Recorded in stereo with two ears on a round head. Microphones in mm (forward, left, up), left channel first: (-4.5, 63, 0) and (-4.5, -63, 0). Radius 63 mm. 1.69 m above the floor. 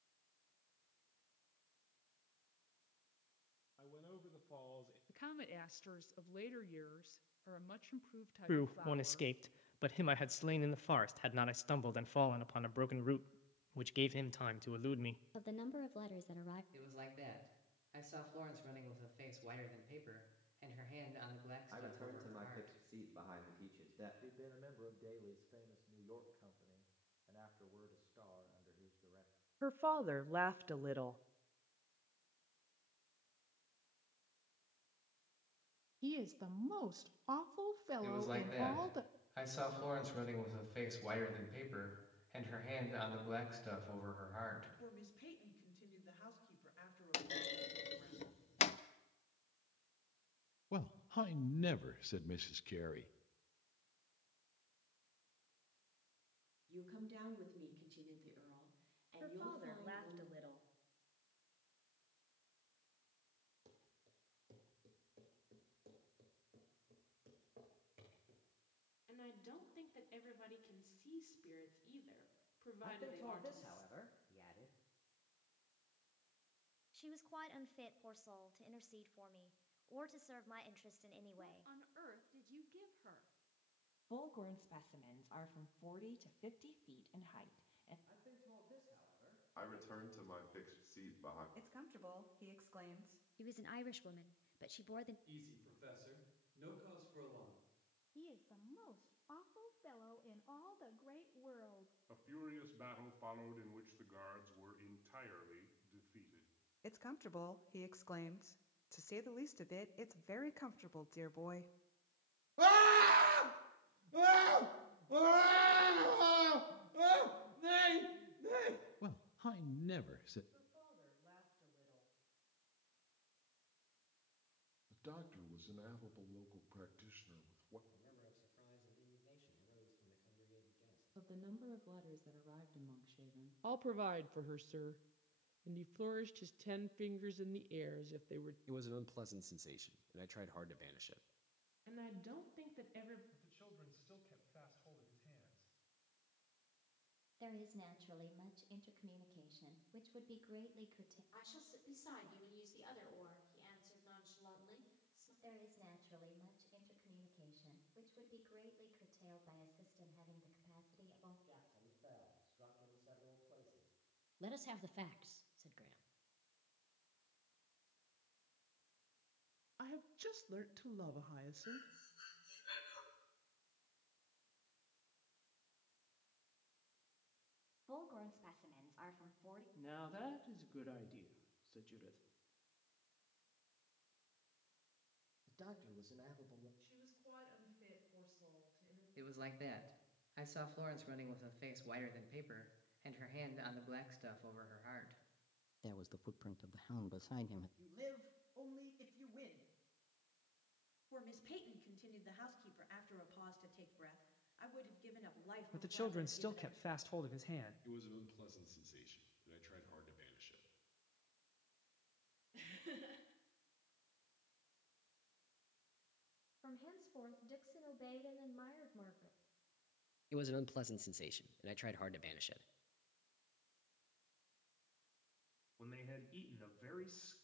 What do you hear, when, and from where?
3.8 s a man speaking: 25° left (ahead or behind), 2 m; by 5.0 s 15° left (ahead or behind), 1.1 m
5.1 s a woman speaking: 60° left (ahead or behind), 0.7 m
8.5 s a man speaking: 50° left (ahead or behind), 0.5 m
15.3 s a woman speaking: 40° left (ahead or behind), 0.8 m
16.7 s a man speaking: 60° right (ahead or behind), 4.5 m
21.7 s a man speaking: 30° right (ahead or behind), 3 m
24.2 s a man speaking: 20° right (ahead or behind), 2.5 m
29.6 s a woman speaking: 15° right (ahead or behind), 0.6 m
36.0 s a woman speaking: 25° right (ahead or behind), 0.7 m
38.0 s a man speaking: centre (ahead or behind), 8 m
44.8 s a woman speaking: 90° left, 5 m
47.1 s a clunk: 50° left (ahead or behind), 0.7 m
50.7 s a man speaking: 65° left (ahead or behind), 0.7 m
56.7 s a woman speaking: 90° right, 4 m
59.2 s a woman speaking: 75° right (ahead or behind), 2.5 m
63.6 s running footsteps: 55° right (ahead or behind), 5 m; by 68.4 s 75° right (ahead or behind), 7.5 m
69.1 s a woman speaking: 65° left (ahead or behind), 4.5 m
72.8 s a man speaking: 25° left (ahead or behind), 1.8 m
76.9 s a woman speaking: centre (ahead or behind), 1.0 m
81.4 s a woman speaking: 70° right (ahead or behind), 1.5 m
84.1 s a woman speaking: 40° left (ahead or behind), 1.7 m
88.1 s a man speaking: 70° right (ahead or behind), 4 m
89.6 s a man speaking: 20° left (ahead or behind), 4 m
91.5 s a woman speaking: 15° right (ahead or behind), 3.5 m
93.4 s a woman speaking: 75° left (ahead or behind), 0.8 m
95.3 s a man speaking: 85° right, 8 m
98.2 s a woman speaking: 15° left (ahead or behind), 1.3 m
102.1 s a man speaking: 15° right (ahead or behind), 4 m
106.8 s a woman speaking: 20° left (ahead or behind), 1.1 m
112.6 s a scream: 70° right (ahead or behind), 2.5 m
119.0 s a man speaking: 75° left (ahead or behind), 0.6 m
120.5 s a woman speaking: 25° right (ahead or behind), 9 m
124.9 s a man speaking: 15° right (ahead or behind), 2.5 m
127.9 s a man speaking: 60° left (ahead or behind), 9 m
131.2 s a woman speaking: 30° right (ahead or behind), 1.8 m
133.6 s a woman speaking: 55° right (ahead or behind), 0.6 m
138.7 s a man speaking: 25° right (ahead or behind), 0.6 m
141.9 s a woman speaking: 70° right (ahead or behind), 1.9 m
143.3 s a man speaking: 10° left (ahead or behind), 7 m
147.4 s a woman speaking: 30° right (ahead or behind), 3 m
151.3 s a woman speaking: 30° left (ahead or behind), 6.5 m
155.4 s a woman speaking: 25° right (ahead or behind), 7 m
161.5 s a man speaking: 40° right (ahead or behind), 9 m
164.4 s a man speaking: 45° right (ahead or behind), 1.3 m
169.8 s a woman speaking: 85° right, 1.0 m
171.6 s breathing: 35° left (ahead or behind), 4 m
177.9 s a woman speaking: 5° right (ahead or behind), 3.5 m
179.8 s a woman speaking: 5° left (ahead or behind), 2.5 m
185.5 s a man speaking: 25° right (ahead or behind), 3 m
186.8 s a woman speaking: 75° right (ahead or behind), 7.5 m
189.2 s a man speaking: 75° right (ahead or behind), 2.5 m
195.8 s a man speaking: 30° left (ahead or behind), 0.5 m
197.8 s a man speaking: 25° right (ahead or behind), 3.5 m
201.1 s a woman speaking: 80° left, 4 m
205.7 s a man speaking: 25° left (ahead or behind), 0.9 m
207.8 s a man speaking: 80° left, 4.5 m
212.5 s laughter: 50° right (ahead or behind), 2 m
216.6 s a woman speaking: 30° left (ahead or behind), 2 m
220.3 s a man speaking: 65° left (ahead or behind), 0.6 m
225.8 s a man speaking: 10° left (ahead or behind), 4 m